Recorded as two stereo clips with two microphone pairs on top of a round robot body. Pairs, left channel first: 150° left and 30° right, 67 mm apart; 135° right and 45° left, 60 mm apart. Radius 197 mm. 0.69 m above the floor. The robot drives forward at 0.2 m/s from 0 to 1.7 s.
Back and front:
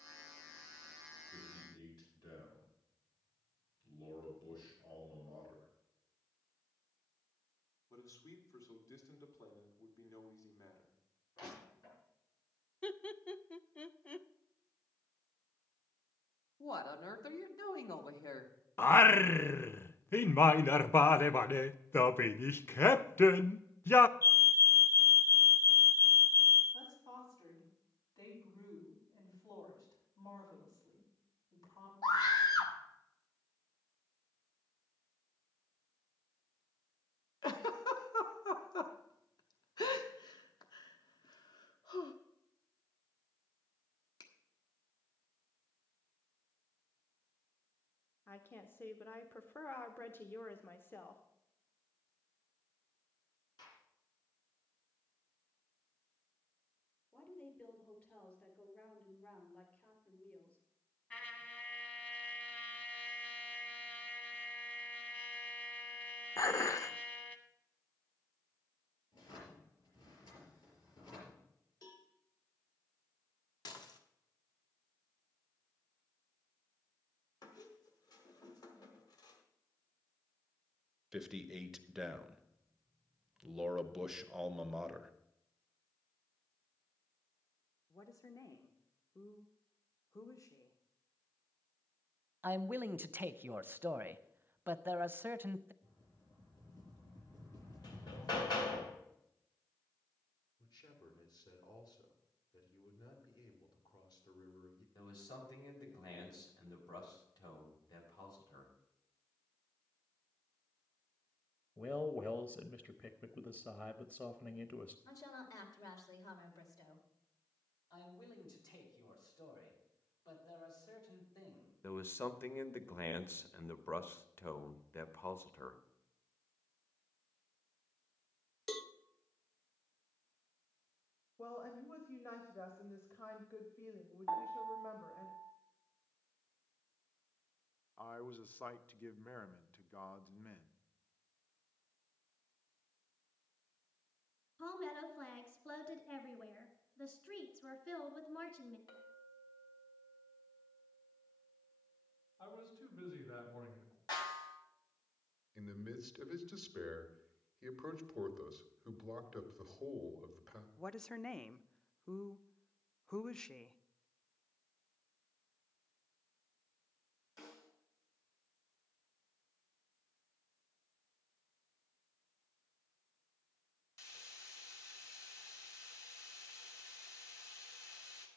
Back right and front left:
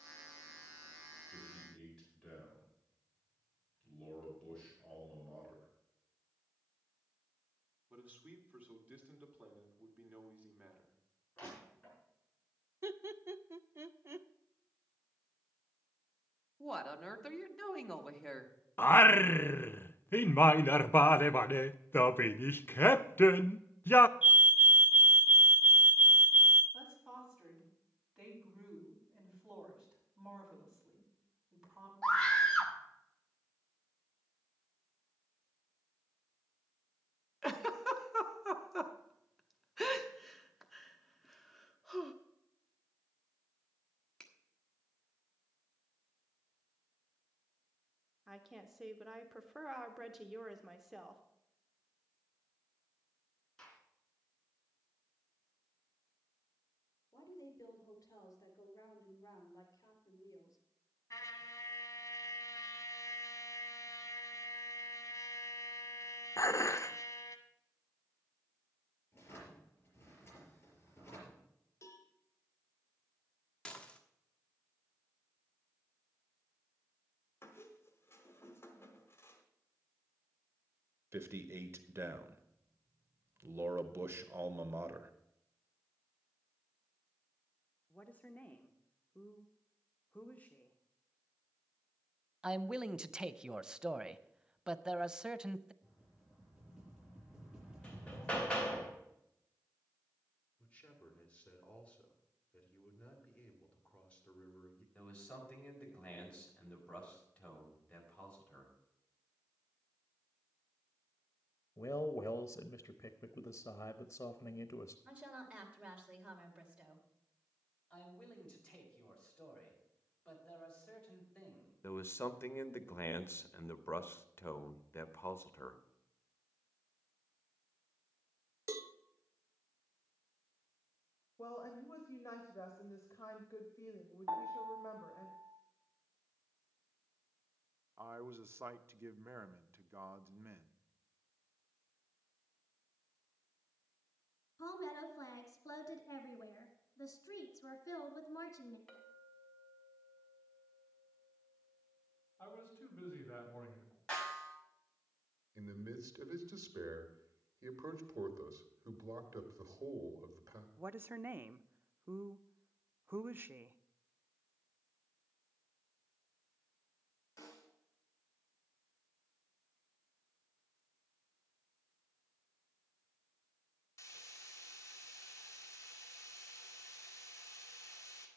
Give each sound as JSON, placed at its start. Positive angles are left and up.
{"t": 1.3, "sound": "a man speaking", "azimuth_deg": 150, "distance_m": 4.0}
{"t": 7.9, "sound": "a man speaking", "azimuth_deg": 110, "distance_m": 2.0}
{"t": 11.4, "sound": "crushing", "azimuth_deg": 160, "distance_m": 6.5}
{"t": 12.8, "sound": "laughter", "azimuth_deg": 85, "distance_m": 0.8}
{"t": 16.6, "sound": "a woman speaking", "azimuth_deg": 145, "distance_m": 1.3}
{"t": 18.8, "sound": "singing", "azimuth_deg": -170, "distance_m": 0.6}
{"t": 24.2, "sound": "a fire alarm", "azimuth_deg": 115, "distance_m": 4.5}
{"t": 26.7, "sound": "a woman speaking", "azimuth_deg": 125, "distance_m": 6.5}
{"t": 32.0, "sound": "a scream", "azimuth_deg": 150, "distance_m": 2.5}
{"t": 37.4, "sound": "a giggle", "azimuth_deg": 135, "distance_m": 0.8}
{"t": 44.2, "sound": "a finger snap", "azimuth_deg": 145, "distance_m": 1.6}
{"t": 48.3, "sound": "a woman speaking", "azimuth_deg": 135, "distance_m": 1.2}
{"t": 53.6, "sound": "a gunshot", "azimuth_deg": 145, "distance_m": 3.0}
{"t": 57.1, "sound": "a woman speaking", "azimuth_deg": -150, "distance_m": 4.0}
{"t": 61.1, "sound": "a trumpet", "azimuth_deg": -145, "distance_m": 1.3}
{"t": 66.4, "sound": "dishes clattering", "azimuth_deg": -170, "distance_m": 0.6}
{"t": 69.1, "sound": "a drawer", "azimuth_deg": 175, "distance_m": 5.0}
{"t": 71.8, "sound": "a cowbell", "azimuth_deg": -175, "distance_m": 1.3}
{"t": 73.7, "sound": "dishes clattering", "azimuth_deg": 155, "distance_m": 1.4}
{"t": 77.4, "sound": "a squeak", "azimuth_deg": 175, "distance_m": 1.4}
{"t": 81.1, "sound": "a man speaking", "azimuth_deg": 55, "distance_m": 1.1}
{"t": 87.9, "sound": "a woman speaking", "azimuth_deg": 170, "distance_m": 1.0}
{"t": 92.4, "sound": "a man speaking", "azimuth_deg": -25, "distance_m": 0.7}
{"t": 95.8, "sound": "a rattle", "azimuth_deg": 125, "distance_m": 7.0}
{"t": 97.8, "sound": "hammering", "azimuth_deg": 155, "distance_m": 3.0}
{"t": 100.6, "sound": "a man speaking", "azimuth_deg": 155, "distance_m": 2.5}
{"t": 105.0, "sound": "a man speaking", "azimuth_deg": 155, "distance_m": 4.5}
{"t": 111.8, "sound": "a man speaking", "azimuth_deg": -145, "distance_m": 0.7}
{"t": 115.0, "sound": "a woman speaking", "azimuth_deg": 120, "distance_m": 3.0}
{"t": 117.9, "sound": "a man speaking", "azimuth_deg": 155, "distance_m": 5.0}
{"t": 121.8, "sound": "a man speaking", "azimuth_deg": -165, "distance_m": 1.0}
{"t": 128.7, "sound": "a cowbell", "azimuth_deg": 70, "distance_m": 1.1}
{"t": 131.4, "sound": "a woman speaking", "azimuth_deg": -165, "distance_m": 1.5}
{"t": 134.3, "sound": "a piano", "azimuth_deg": 90, "distance_m": 3.0}
{"t": 138.0, "sound": "a man speaking", "azimuth_deg": 90, "distance_m": 0.8}
{"t": 144.6, "sound": "a woman speaking", "azimuth_deg": -150, "distance_m": 2.5}
{"t": 148.9, "sound": "a clink", "azimuth_deg": 150, "distance_m": 2.5}
{"t": 152.4, "sound": "a man speaking", "azimuth_deg": 165, "distance_m": 4.5}
{"t": 154.1, "sound": "a snare drum", "azimuth_deg": 155, "distance_m": 7.0}
{"t": 155.6, "sound": "a man speaking", "azimuth_deg": 55, "distance_m": 1.7}
{"t": 160.8, "sound": "a woman speaking", "azimuth_deg": 80, "distance_m": 0.6}
{"t": 167.4, "sound": "a snare drum", "azimuth_deg": -170, "distance_m": 5.0}
{"t": 174.0, "sound": "frying", "azimuth_deg": -170, "distance_m": 2.5}